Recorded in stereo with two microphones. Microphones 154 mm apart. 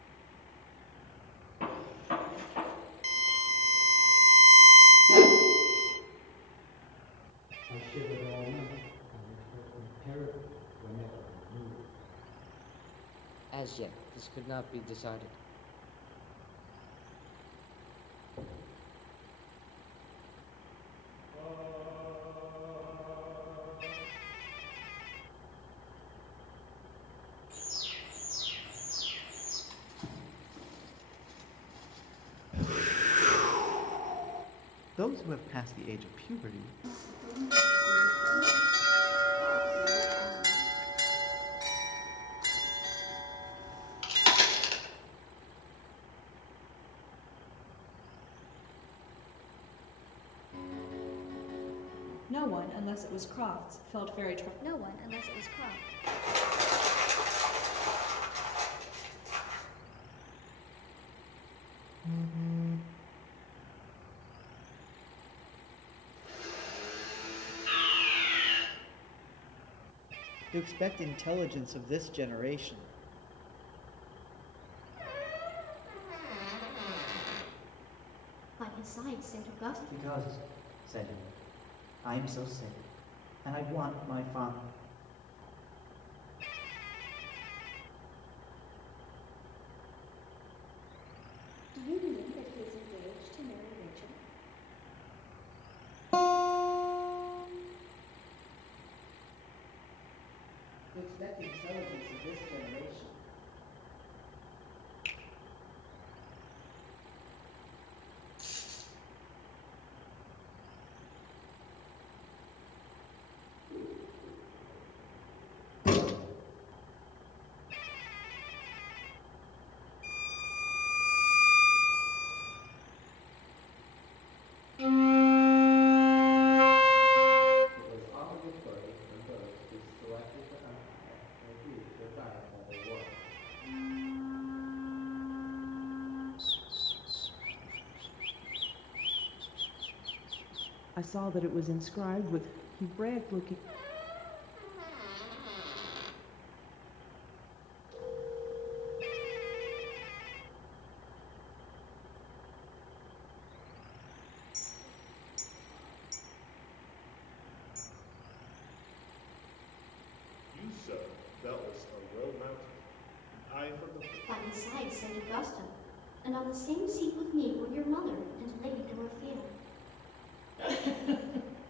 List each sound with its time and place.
1.6 s a gunshot: 65° right (ahead or behind), 5.5 m
3.0 s a violin: 45° right (ahead or behind), 0.5 m
5.1 s a whoosh: 80° right, 1.6 m
7.7 s a man speaking: 60° right (ahead or behind), 4 m
13.5 s a man speaking: 35° left (ahead or behind), 0.8 m
18.4 s a thud: 35° right (ahead or behind), 3 m
21.3 s singing: 70° right (ahead or behind), 9 m
27.5 s an alarm: 70° right (ahead or behind), 4 m
29.7 s a drawer: 35° right (ahead or behind), 8 m
32.5 s a whoosh: 55° right (ahead or behind), 0.8 m
35.0 s a man speaking: 10° left (ahead or behind), 0.8 m
36.8 s a chime: 25° right (ahead or behind), 1.1 m
43.7 s a crack: 40° right (ahead or behind), 3 m
50.5 s a piano: 70° right (ahead or behind), 3 m
52.3 s a woman speaking: 45° left (ahead or behind), 1.8 m
54.6 s a woman speaking: 70° left (ahead or behind), 1.0 m
56.0 s crushing: 45° right (ahead or behind), 1.6 m
62.0 s a phone buzzing: 15° right (ahead or behind), 0.6 m
66.2 s a blender: 40° right (ahead or behind), 7.5 m
67.7 s a fire alarm: 65° right (ahead or behind), 4 m
70.5 s a man speaking: 55° right (ahead or behind), 0.7 m
75.0 s a squeak: 25° right (ahead or behind), 2 m
78.6 s a woman speaking: centre (ahead or behind), 2.5 m
79.9 s a man speaking: 30° right (ahead or behind), 3 m
91.7 s a woman speaking: 20° right (ahead or behind), 3.5 m
96.1 s a guitar: 10° left (ahead or behind), 1.1 m
100.9 s a man speaking: 85° right, 2.5 m
105.0 s a finger snap: 45° left (ahead or behind), 1.5 m
108.4 s a dropped coin: 35° right (ahead or behind), 3.5 m
113.7 s scissors: 65° right (ahead or behind), 9 m
115.8 s a crack: 60° left (ahead or behind), 1.6 m
120.0 s a violin: 65° right (ahead or behind), 9.5 m
124.8 s a flute: 40° right (ahead or behind), 0.8 m
127.8 s a man speaking: 75° right (ahead or behind), 3 m
133.6 s a flute: 20° left (ahead or behind), 2.5 m
136.4 s a bird: 35° left (ahead or behind), 0.7 m
141.0 s a woman speaking: 10° left (ahead or behind), 0.6 m
143.7 s a squeak: 30° right (ahead or behind), 1.1 m
147.9 s a phone ringing: 55° right (ahead or behind), 7.5 m
154.5 s a clink: 25° right (ahead or behind), 1.5 m
160.5 s a man speaking: 70° left (ahead or behind), 2 m
164.3 s a woman speaking: 70° right (ahead or behind), 7.5 m
170.6 s a giggle: 45° right (ahead or behind), 4 m